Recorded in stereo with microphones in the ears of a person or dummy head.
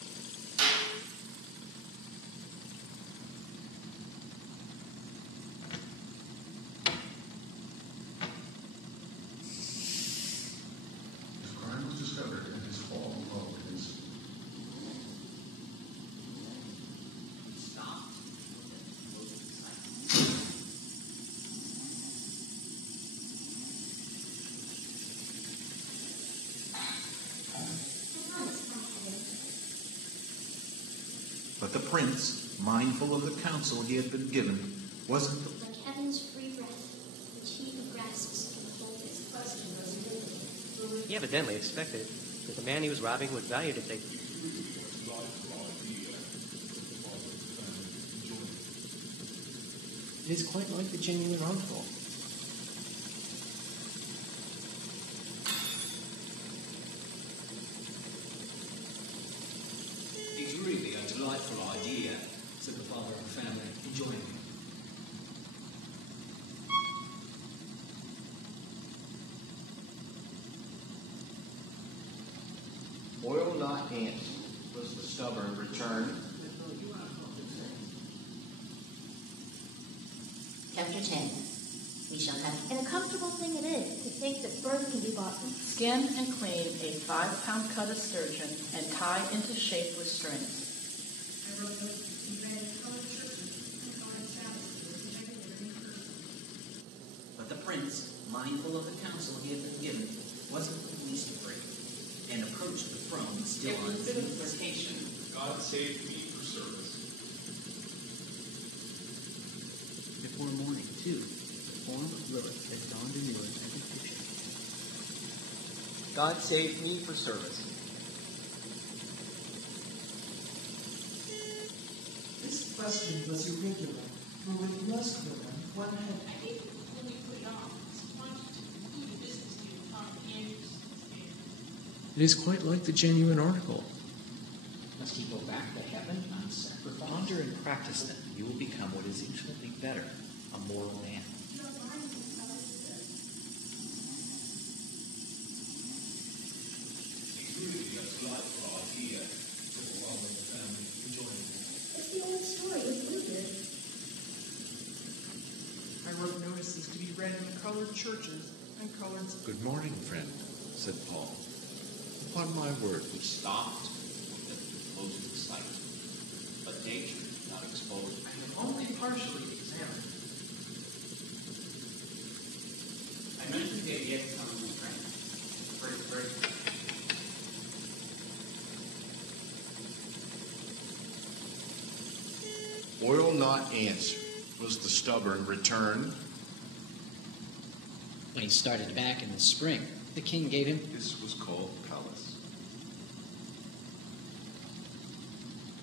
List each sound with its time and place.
0.6 s a clap: 80° right, 5 m
5.6 s a cupboard door: 30° left (ahead or behind), 0.7 m
9.4 s a hiss: 50° left (ahead or behind), 1.8 m
11.4 s a man speaking: 85° right, 5.5 m
17.4 s a man speaking: 55° left (ahead or behind), 1.9 m
20.1 s a camera shutter: 80° left, 1.5 m
26.7 s a cough: 15° left (ahead or behind), 4 m
28.1 s a woman speaking: 65° right (ahead or behind), 7 m
31.6 s a man speaking: 50° right (ahead or behind), 1.0 m
35.6 s a woman speaking: 65° right (ahead or behind), 2.5 m
39.0 s a woman speaking: 90° right, 4 m
41.1 s a man speaking: 10° right (ahead or behind), 0.6 m
44.1 s a man speaking: 30° right (ahead or behind), 2 m
50.2 s a man speaking: 40° right (ahead or behind), 1.1 m
55.5 s cutlery clinking: 80° right, 4.5 m
60.4 s a man speaking: 75° left (ahead or behind), 2 m
66.7 s a violin: 10° right (ahead or behind), 1.2 m
73.2 s a man speaking: 5° right (ahead or behind), 1.5 m
76.4 s a man speaking: 75° right (ahead or behind), 2.0 m
80.7 s a woman speaking: 55° right (ahead or behind), 2 m
82.7 s a woman speaking: 5° right (ahead or behind), 1.1 m
85.6 s a woman speaking: 15° left (ahead or behind), 1.5 m
91.4 s a woman speaking: 60° right (ahead or behind), 7 m
97.4 s a man speaking: 60° right (ahead or behind), 1.9 m
103.7 s a woman speaking: 50° right (ahead or behind), 3 m
105.3 s a man speaking: 85° right, 4.5 m
110.2 s a man speaking: 55° left (ahead or behind), 0.5 m
116.2 s a man speaking: 20° left (ahead or behind), 0.7 m
122.4 s a woman speaking: 65° right (ahead or behind), 7.5 m
126.3 s a woman speaking: 85° right, 7.5 m
132.2 s a man speaking: 55° left (ahead or behind), 0.5 m
135.0 s a man speaking: 25° left (ahead or behind), 1.8 m
137.1 s a man speaking: 40° left (ahead or behind), 1.0 m
141.5 s a woman speaking: 75° right (ahead or behind), 7 m
147.3 s a man speaking: 80° right, 5.5 m
151.9 s a woman speaking: 60° right (ahead or behind), 5 m
156.0 s a woman speaking: 55° left (ahead or behind), 1.4 m
159.4 s a man speaking: 55° right (ahead or behind), 0.8 m
163.1 s a man speaking: 35° right (ahead or behind), 1.5 m
168.2 s a man speaking: 70° left (ahead or behind), 2.5 m
173.4 s a man speaking: 85° right, 4.5 m
176.4 s tapping: 50° left (ahead or behind), 0.7 m
183.0 s a man speaking: 80° right, 0.9 m
188.3 s a man speaking: 35° left (ahead or behind), 0.7 m
190.9 s a man speaking: 60° left (ahead or behind), 0.9 m